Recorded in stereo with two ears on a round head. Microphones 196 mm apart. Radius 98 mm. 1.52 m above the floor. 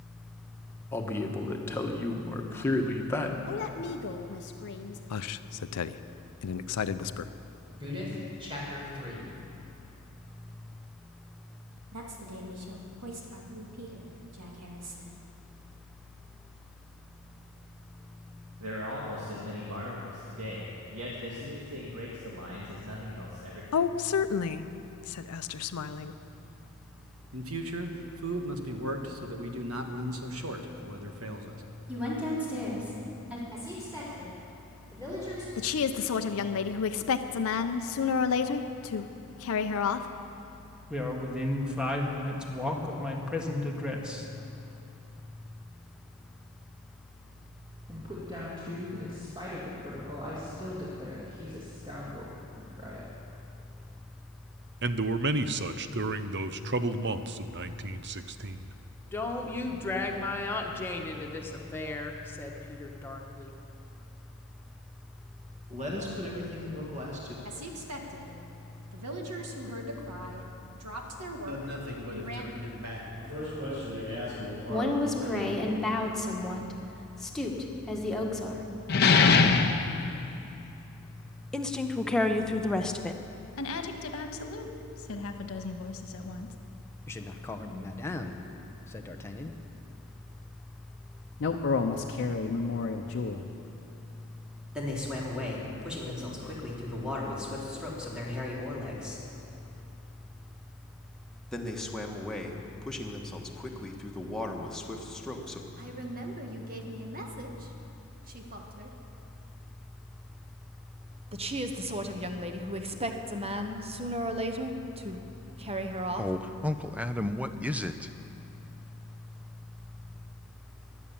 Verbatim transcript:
I'll be able to tell you more clearly then. Let me go, Miss Greaves. Hush, said Teddy, in an excited whisper. Judith, chapter three. That's the day we shall hoist our blue peacock, Jack Harris said. There are almost as many articles today, yet this dictate breaks the lines as nothing else ever. Oh, certainly, said Esther, smiling. In future, food must be worked so that we do not run so short when weather fails us. He went downstairs, and as he expected, the villagers... That she is the sort of young lady who expects a man, sooner or later, to carry her off. We are within five minutes' walk of my present address. And put down to you, in spite of the critical, I still declare he's a scoundrel. And there were many such during those troubled months of nineteen sixteen. Don't you drag my Aunt Jane into this affair, said Peter darkly. Let us put everything in the glass too. As he expected, the villagers who heard the cry dropped their work but nothing would have turned him back. First question they asked him. One was gray and bowed somewhat, stooped as the oaks are. Instinct will carry you through the rest of it. An adjective absolute, said half a dozen voices at once. You should not call her Madame, said D'Artagnan. No earl must carry a memorial jewel. Then they swam away, pushing themselves quickly through the water with swift strokes of their hairy oarlegs. Then they swam away, pushing themselves quickly through the water with swift strokes of... I remember you gave me a message, she faltered. That she is the sort of young lady who expects a man, sooner or later, to carry her off. Oh, Uncle Adam, what is it?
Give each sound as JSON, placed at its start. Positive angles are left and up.
{"t": 0.9, "sound": "a man speaking", "side_deg": 10, "distance_m": 1.3}
{"t": 3.5, "sound": "a woman speaking", "side_deg": 55, "distance_m": 0.9}
{"t": 5.1, "sound": "a man speaking", "side_deg": 80, "distance_m": 0.6}
{"t": 7.8, "sound": "a man speaking", "side_deg": -25, "distance_m": 5.0}
{"t": 11.9, "sound": "a woman speaking", "side_deg": -85, "distance_m": 2.5}
{"t": 18.6, "sound": "a man speaking", "side_deg": -80, "distance_m": 1.9}
{"t": 23.7, "sound": "a woman speaking", "side_deg": 75, "distance_m": 0.7}
{"t": 27.3, "sound": "a man speaking", "side_deg": -70, "distance_m": 1.5}
{"t": 31.9, "sound": "a woman speaking", "side_deg": -5, "distance_m": 4.0}
{"t": 33.5, "sound": "a woman speaking", "side_deg": -15, "distance_m": 3.5}
{"t": 35.6, "sound": "a woman speaking", "side_deg": 70, "distance_m": 0.7}
{"t": 40.9, "sound": "a woman speaking", "side_deg": -5, "distance_m": 1.7}
{"t": 47.9, "sound": "a woman speaking", "side_deg": -20, "distance_m": 2.0}
{"t": 54.8, "sound": "a man speaking", "side_deg": -50, "distance_m": 0.7}
{"t": 59.1, "sound": "a woman speaking", "side_deg": 10, "distance_m": 1.4}
{"t": 65.7, "sound": "a man speaking", "side_deg": -35, "distance_m": 2.0}
{"t": 67.5, "sound": "a woman speaking", "side_deg": -80, "distance_m": 2.0}
{"t": 71.4, "sound": "a man speaking", "side_deg": -75, "distance_m": 3.0}
{"t": 73.2, "sound": "a man speaking", "side_deg": -80, "distance_m": 7.0}
{"t": 74.7, "sound": "a woman speaking", "side_deg": 0, "distance_m": 1.7}
{"t": 78.9, "sound": "a door slam", "side_deg": 50, "distance_m": 0.9}
{"t": 81.5, "sound": "a woman speaking", "side_deg": 5, "distance_m": 0.9}
{"t": 83.6, "sound": "a woman speaking", "side_deg": 70, "distance_m": 1.3}
{"t": 87.1, "sound": "a man speaking", "side_deg": 10, "distance_m": 1.0}
{"t": 91.4, "sound": "a man speaking", "side_deg": 50, "distance_m": 0.8}
{"t": 94.8, "sound": "a man speaking", "side_deg": -5, "distance_m": 3.0}
{"t": 101.5, "sound": "a man speaking", "side_deg": 0, "distance_m": 1.4}
{"t": 105.8, "sound": "a woman speaking", "side_deg": -40, "distance_m": 1.6}
{"t": 111.3, "sound": "a woman speaking", "side_deg": -30, "distance_m": 1.0}
{"t": 116.2, "sound": "a man speaking", "side_deg": -5, "distance_m": 0.6}